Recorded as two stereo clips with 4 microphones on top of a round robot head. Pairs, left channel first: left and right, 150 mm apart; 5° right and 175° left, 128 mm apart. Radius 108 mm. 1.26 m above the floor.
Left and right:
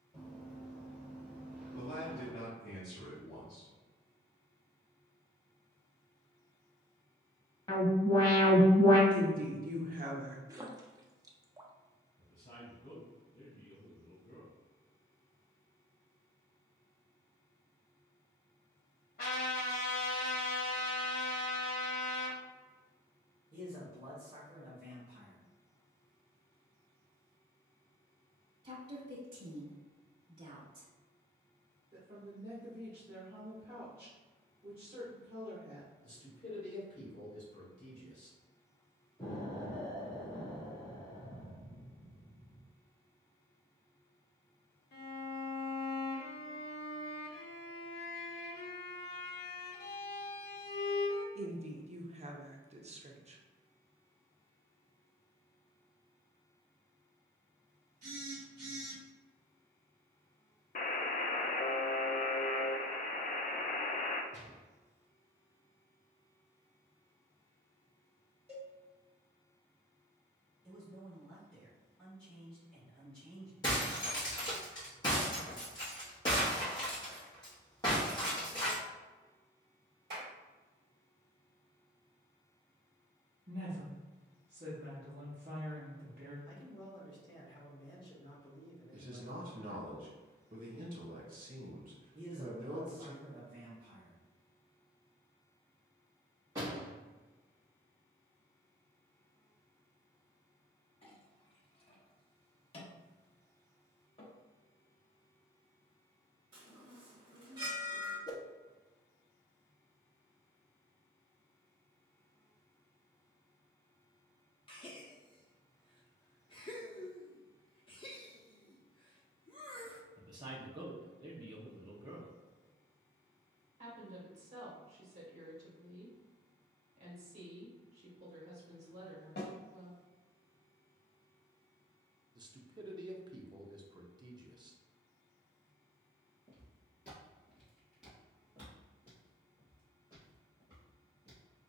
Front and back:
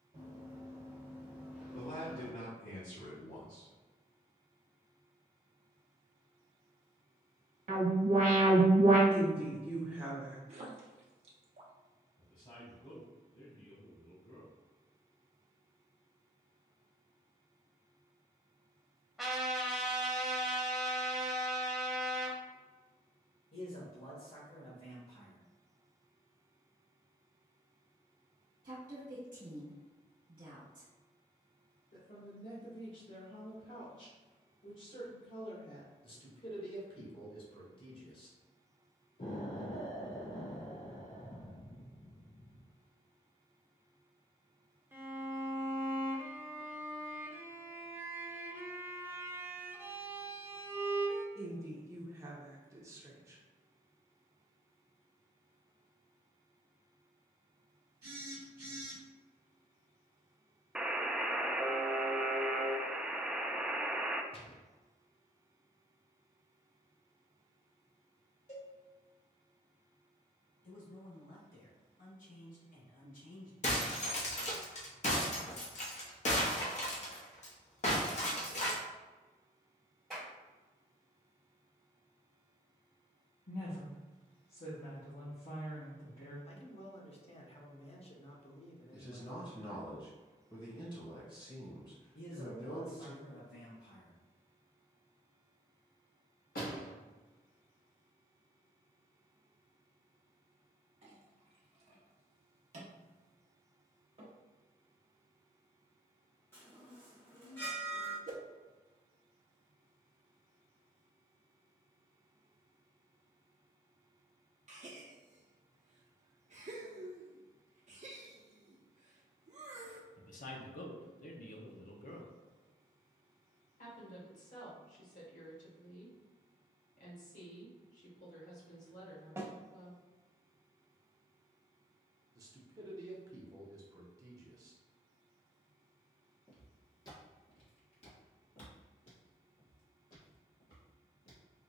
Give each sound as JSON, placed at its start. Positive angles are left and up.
{"t": 0.1, "sound": "running footsteps", "azimuth_deg": 170, "distance_m": 1.4}
{"t": 1.7, "sound": "a man speaking", "azimuth_deg": 15, "distance_m": 1.3}
{"t": 7.7, "sound": "an alarm", "azimuth_deg": 150, "distance_m": 1.2}
{"t": 9.1, "sound": "a woman speaking", "azimuth_deg": -105, "distance_m": 1.0}
{"t": 10.5, "sound": "a splash", "azimuth_deg": -155, "distance_m": 0.7}
{"t": 12.2, "sound": "a man speaking", "azimuth_deg": 50, "distance_m": 1.4}
{"t": 19.2, "sound": "a trumpet", "azimuth_deg": 80, "distance_m": 1.3}
{"t": 23.5, "sound": "a man speaking", "azimuth_deg": -15, "distance_m": 1.3}
{"t": 28.6, "sound": "a woman speaking", "azimuth_deg": -145, "distance_m": 1.2}
{"t": 31.9, "sound": "a woman speaking", "azimuth_deg": -25, "distance_m": 1.5}
{"t": 36.0, "sound": "a man speaking", "azimuth_deg": 40, "distance_m": 1.7}
{"t": 39.2, "sound": "an explosion", "azimuth_deg": 15, "distance_m": 1.9}
{"t": 44.9, "sound": "a violin", "azimuth_deg": 100, "distance_m": 0.8}
{"t": 51.4, "sound": "a woman speaking", "azimuth_deg": -125, "distance_m": 0.7}
{"t": 58.0, "sound": "a phone buzzing", "azimuth_deg": -115, "distance_m": 1.4}
{"t": 60.8, "sound": "a buzzer", "azimuth_deg": 90, "distance_m": 0.6}
{"t": 64.3, "sound": "a gunshot", "azimuth_deg": 35, "distance_m": 0.6}
{"t": 68.5, "sound": "a cowbell", "azimuth_deg": -40, "distance_m": 0.7}
{"t": 70.6, "sound": "a man speaking", "azimuth_deg": 5, "distance_m": 1.7}
{"t": 73.6, "sound": "breaking glass", "azimuth_deg": 20, "distance_m": 1.0}
{"t": 80.1, "sound": "a clap", "azimuth_deg": -95, "distance_m": 1.0}
{"t": 83.5, "sound": "a woman speaking", "azimuth_deg": -35, "distance_m": 1.0}
{"t": 86.5, "sound": "a man speaking", "azimuth_deg": 30, "distance_m": 1.1}
{"t": 88.9, "sound": "a man speaking", "azimuth_deg": -65, "distance_m": 1.3}
{"t": 92.2, "sound": "a man speaking", "azimuth_deg": -20, "distance_m": 0.9}
{"t": 96.5, "sound": "a door slam", "azimuth_deg": -20, "distance_m": 1.2}
{"t": 101.0, "sound": "a clink", "azimuth_deg": 140, "distance_m": 0.9}
{"t": 106.5, "sound": "a chime", "azimuth_deg": -65, "distance_m": 1.0}
{"t": 108.3, "sound": "a whoosh", "azimuth_deg": 160, "distance_m": 0.7}
{"t": 114.7, "sound": "a gasp", "azimuth_deg": 145, "distance_m": 0.9}
{"t": 120.2, "sound": "a man speaking", "azimuth_deg": -25, "distance_m": 0.7}
{"t": 123.8, "sound": "a woman speaking", "azimuth_deg": -40, "distance_m": 1.4}
{"t": 129.4, "sound": "a snare drum", "azimuth_deg": 100, "distance_m": 1.0}
{"t": 132.3, "sound": "a man speaking", "azimuth_deg": -140, "distance_m": 0.6}
{"t": 136.5, "sound": "footsteps", "azimuth_deg": 45, "distance_m": 1.3}